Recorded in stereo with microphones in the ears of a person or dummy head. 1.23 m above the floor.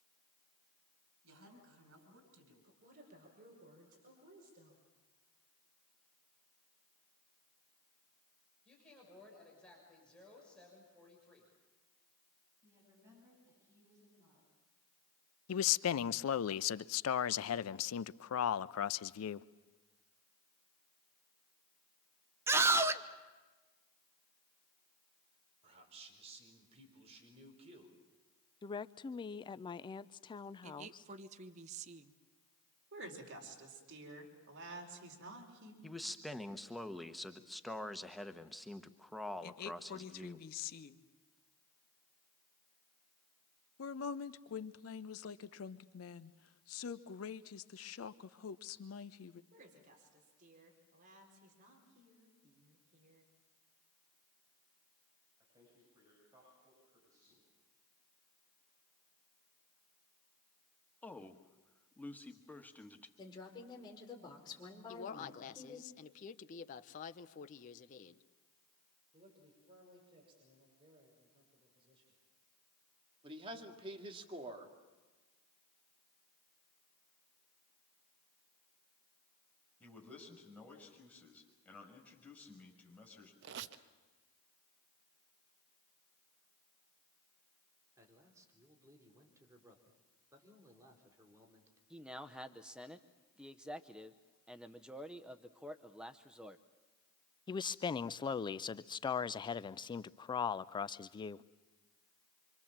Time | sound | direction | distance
1.2 | a man speaking | 75° right (ahead or behind) | 6.5 m
2.6 | a woman speaking | 45° right (ahead or behind) | 5 m
8.7 | a woman speaking | 5° left (ahead or behind) | 6.5 m
12.6 | a woman speaking | 15° right (ahead or behind) | 9.5 m
15.5 | a man speaking | 85° left | 0.7 m
22.5 | a scream | 15° right (ahead or behind) | 0.9 m
25.6 | a man speaking | 35° right (ahead or behind) | 5 m
28.6 | a woman speaking | 20° left (ahead or behind) | 0.6 m
30.6 | a woman speaking | 40° right (ahead or behind) | 0.9 m
32.9 | a woman speaking | 65° right (ahead or behind) | 4.5 m
35.8 | a man speaking | centre (ahead or behind) | 1.1 m
39.4 | a woman speaking | 50° left (ahead or behind) | 1.3 m
43.8 | a woman speaking | 70° left (ahead or behind) | 1.1 m
49.5 | a woman speaking | 45° right (ahead or behind) | 4.5 m
55.4 | a man speaking | 20° right (ahead or behind) | 9 m
61.0 | a man speaking | 10° left (ahead or behind) | 1.3 m
63.2 | a woman speaking | 25° left (ahead or behind) | 4.5 m
64.9 | a woman speaking | 35° left (ahead or behind) | 0.9 m
69.1 | a man speaking | 30° right (ahead or behind) | 5.5 m
73.2 | a man speaking | 30° right (ahead or behind) | 2.5 m
79.8 | a man speaking | 10° left (ahead or behind) | 5.5 m
83.4 | a squeak | 60° right (ahead or behind) | 0.9 m
88.0 | a man speaking | 15° right (ahead or behind) | 4 m
91.9 | a man speaking | 5° right (ahead or behind) | 0.8 m
97.5 | a man speaking | 25° left (ahead or behind) | 0.6 m